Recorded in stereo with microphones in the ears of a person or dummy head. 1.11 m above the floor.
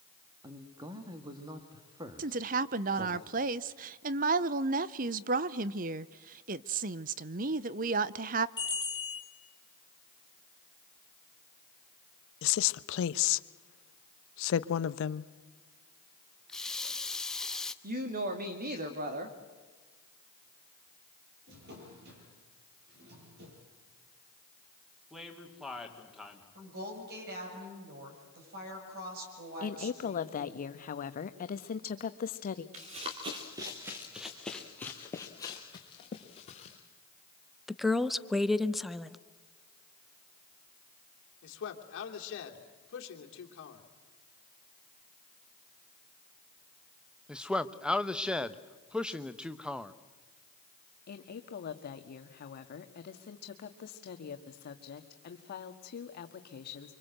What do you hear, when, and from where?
0.4 s a man speaking: 15° right (ahead or behind), 1.7 m
2.2 s a woman speaking: 40° right (ahead or behind), 0.6 m
8.6 s a bell: 25° left (ahead or behind), 2.5 m
12.4 s a woman speaking: 70° left (ahead or behind), 0.8 m
16.5 s a running tap: centre (ahead or behind), 1.1 m
17.8 s a woman speaking: 45° right (ahead or behind), 2.5 m
21.5 s a drawer: 60° right (ahead or behind), 6.5 m
25.1 s a man speaking: 5° left (ahead or behind), 3 m
26.6 s a woman speaking: 60° right (ahead or behind), 7 m
29.6 s a woman speaking: 50° left (ahead or behind), 1.3 m
32.7 s running footsteps: 30° right (ahead or behind), 1.8 m; by 36.8 s 40° left (ahead or behind), 2.5 m
37.7 s a woman speaking: 5° right (ahead or behind), 0.7 m
41.4 s a man speaking: 70° left (ahead or behind), 3 m
47.3 s a man speaking: centre (ahead or behind), 0.9 m
51.1 s a woman speaking: 55° left (ahead or behind), 1.5 m